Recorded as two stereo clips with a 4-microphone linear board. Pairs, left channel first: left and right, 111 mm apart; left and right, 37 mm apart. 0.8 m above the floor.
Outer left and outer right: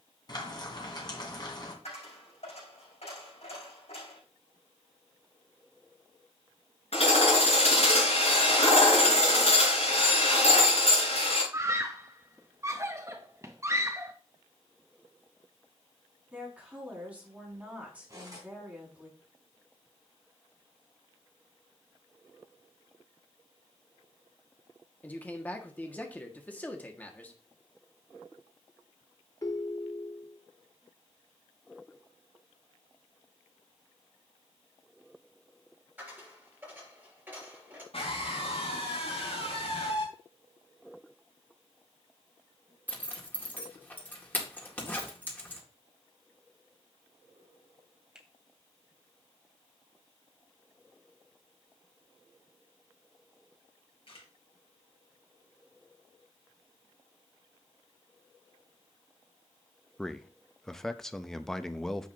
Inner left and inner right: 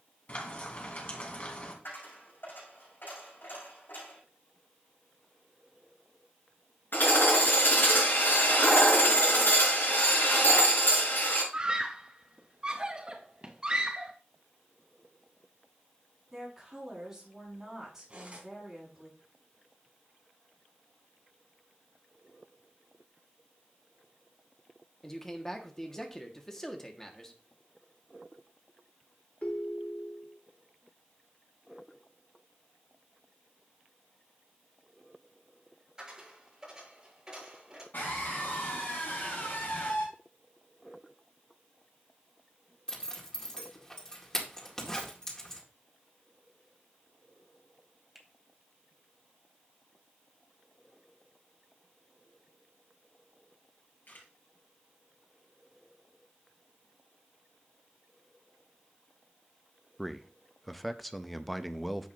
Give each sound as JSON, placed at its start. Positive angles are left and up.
{"t": 0.3, "sound": "frying", "side_deg": 40, "distance_m": 2.5}
{"t": 1.9, "sound": "a dropped coin", "side_deg": 75, "distance_m": 6.0}
{"t": 6.9, "sound": "hammering", "side_deg": 70, "distance_m": 5.0}
{"t": 11.5, "sound": "a scream", "side_deg": -25, "distance_m": 0.7}
{"t": 16.3, "sound": "a woman speaking", "side_deg": -10, "distance_m": 5.5}
{"t": 18.1, "sound": "cutlery clinking", "side_deg": -35, "distance_m": 3.5}
{"t": 25.0, "sound": "a man speaking", "side_deg": 15, "distance_m": 1.6}
{"t": 29.4, "sound": "a ringtone", "side_deg": 35, "distance_m": 1.2}
{"t": 36.0, "sound": "a dropped coin", "side_deg": -15, "distance_m": 6.5}
{"t": 37.9, "sound": "a scream", "side_deg": 60, "distance_m": 5.5}
{"t": 42.9, "sound": "a zipper", "side_deg": 15, "distance_m": 2.0}
{"t": 48.1, "sound": "a finger snap", "side_deg": -5, "distance_m": 2.0}
{"t": 54.1, "sound": "a camera shutter", "side_deg": 55, "distance_m": 3.5}
{"t": 60.0, "sound": "a man speaking", "side_deg": 5, "distance_m": 0.6}